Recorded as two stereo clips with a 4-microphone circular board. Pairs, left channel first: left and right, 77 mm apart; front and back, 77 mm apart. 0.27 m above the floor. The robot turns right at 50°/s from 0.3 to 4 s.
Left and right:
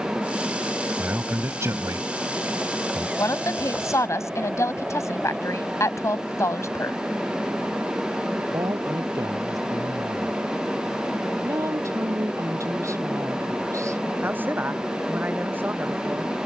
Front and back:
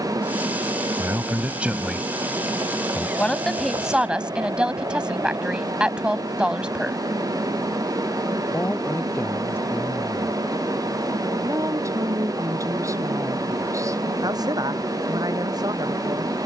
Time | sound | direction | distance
1.0 | a man speaking | 150° right | ?
3.2 | a woman speaking | 65° left | ?
8.5 | a man speaking | 55° right | ?
11.4 | a woman speaking | 135° right | ?
14.2 | a man speaking | 155° right | ?